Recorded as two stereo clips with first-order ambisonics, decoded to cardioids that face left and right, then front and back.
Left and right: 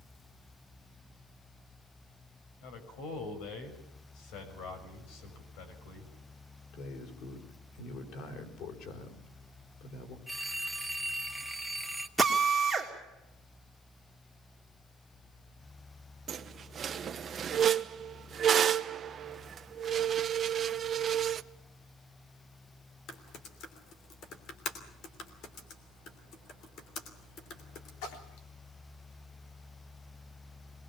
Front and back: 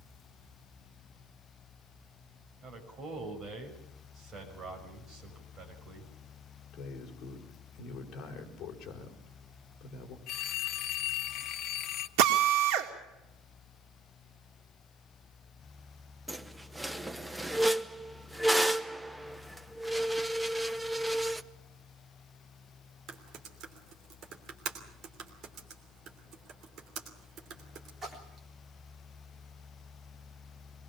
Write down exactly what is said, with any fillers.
Have a cold, eh? Said Robbie sympathetically. Today is good, and you were tired, poor child. But that won't...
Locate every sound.
2.6 s a man speaking: 115° left, 7 m
6.7 s a man speaking: 50° left, 5 m
10.3 s a phone ringing: 5° left, 1.0 m
12.2 s a drill: straight behind, 2.5 m
16.3 s a squeak: 95° right, 0.6 m
23.1 s typing on a keyboard: 135° left, 3 m
28.0 s a splash: 100° left, 3.5 m